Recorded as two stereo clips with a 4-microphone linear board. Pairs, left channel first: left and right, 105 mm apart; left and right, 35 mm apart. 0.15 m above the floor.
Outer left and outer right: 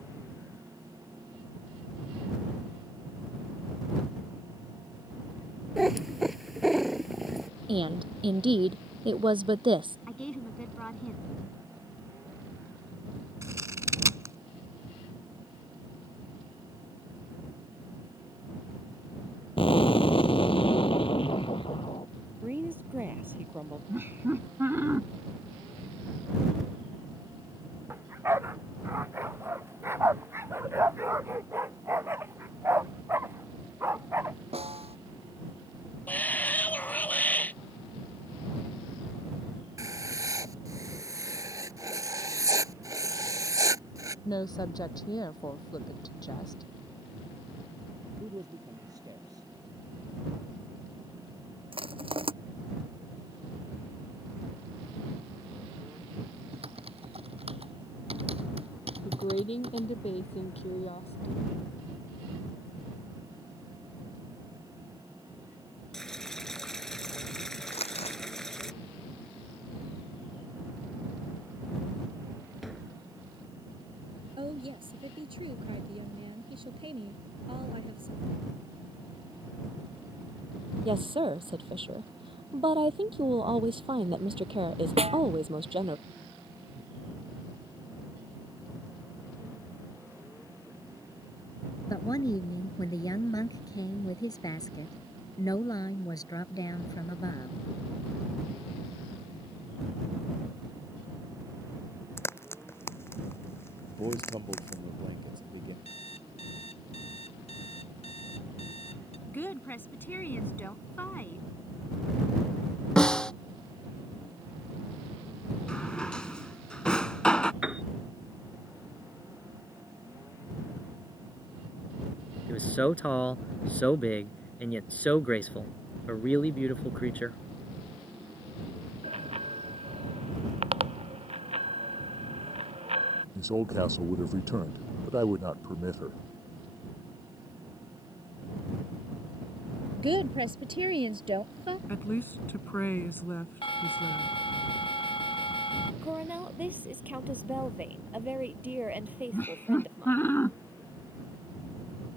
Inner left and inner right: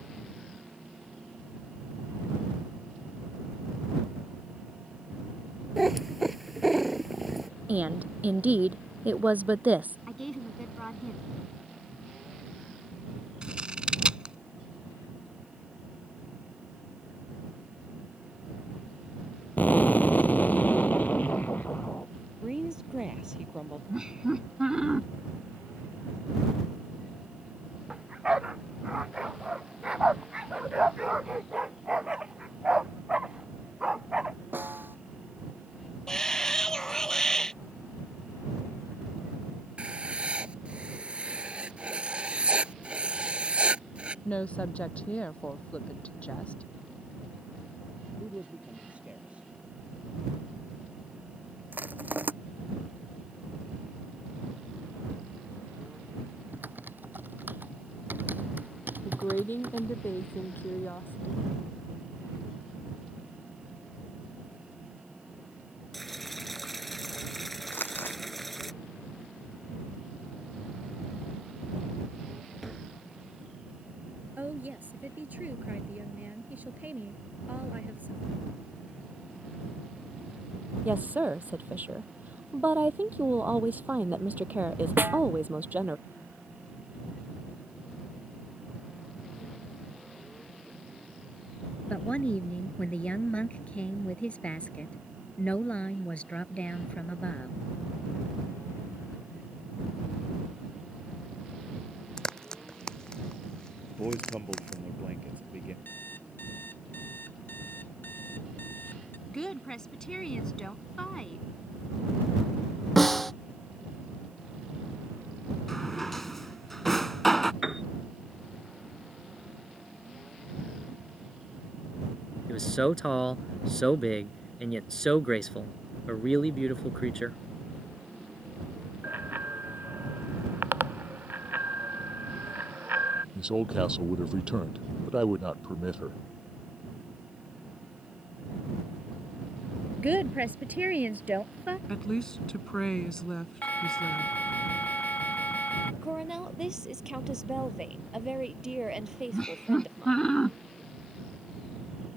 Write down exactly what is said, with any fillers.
And, indeed, it was but this. I gave him a good broad hint. Green as grass, he grumbled. No subject here for flippant jest. We will become hysterics. Degrading and debasing curiosity. Oh, yes, if it be true, cried the young man, he shall pay me all I have suffered. Yes, sir, said Fisher, but I think you will always find that Mister Kara is always most generous. But one evening, when the young monk came with his basket, no line was dropped down from above. Boys tumbled from their blankets to begin. Good Presbyterians don't fight. He was so tall, so big, and yet so graceful. A really beautiful creature. Miss Oldcastle would have returned, but I would not permit her. Good Presbyterians don't fuck. At least to pray is left is left. Coronel, this is Countess Belvane, a very dear and faithful friend of mine.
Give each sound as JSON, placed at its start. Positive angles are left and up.
{"t": 5.8, "sound": "a cat meowing", "side_deg": 0}
{"t": 7.7, "sound": "a woman speaking", "side_deg": -55}
{"t": 10.1, "sound": "a woman speaking", "side_deg": 10}
{"t": 13.4, "sound": "scissors", "side_deg": -30}
{"t": 19.6, "sound": "an explosion", "side_deg": 60}
{"t": 22.4, "sound": "a woman speaking", "side_deg": -20}
{"t": 23.9, "sound": "laughter", "side_deg": -25}
{"t": 27.9, "sound": "a dog barking", "side_deg": -25}
{"t": 34.5, "sound": "a snare drum", "side_deg": -75}
{"t": 36.1, "sound": "a shout", "side_deg": 15}
{"t": 39.8, "sound": "writing", "side_deg": -35}
{"t": 44.2, "sound": "a woman speaking", "side_deg": 40}
{"t": 48.2, "sound": "a man speaking", "side_deg": -35}
{"t": 51.7, "sound": "crushing", "side_deg": -60}
{"t": 56.5, "sound": "typing on a keyboard", "side_deg": -70}
{"t": 59.0, "sound": "a woman speaking", "side_deg": 75}
{"t": 65.9, "sound": "boiling", "side_deg": 5}
{"t": 67.7, "sound": "crumpling", "side_deg": 75}
{"t": 72.6, "sound": "tapping", "side_deg": 0}
{"t": 74.4, "sound": "a woman speaking", "side_deg": -55}
{"t": 80.8, "sound": "a woman speaking", "side_deg": -55}
{"t": 85.0, "sound": "a snare drum", "side_deg": -75}
{"t": 91.9, "sound": "a woman speaking", "side_deg": 40}
{"t": 102.2, "sound": "a crack", "side_deg": 25}
{"t": 103.9, "sound": "a man speaking", "side_deg": -45}
{"t": 105.8, "sound": "an alarm clock", "side_deg": 80}
{"t": 109.3, "sound": "a woman speaking", "side_deg": 20}
{"t": 113.0, "sound": "a snare drum", "side_deg": 10}
{"t": 115.7, "sound": "a drawer", "side_deg": 10}
{"t": 117.6, "sound": "a piano", "side_deg": -10}
{"t": 122.5, "sound": "a man speaking", "side_deg": 15}
{"t": 129.0, "sound": "a bicycle bell", "side_deg": -75}
{"t": 133.3, "sound": "a man speaking", "side_deg": -30}
{"t": 140.0, "sound": "a woman speaking", "side_deg": -55}
{"t": 141.9, "sound": "a woman speaking", "side_deg": 20}
{"t": 143.6, "sound": "an alarm", "side_deg": 55}
{"t": 146.0, "sound": "a woman speaking", "side_deg": -15}
{"t": 149.3, "sound": "laughter", "side_deg": 20}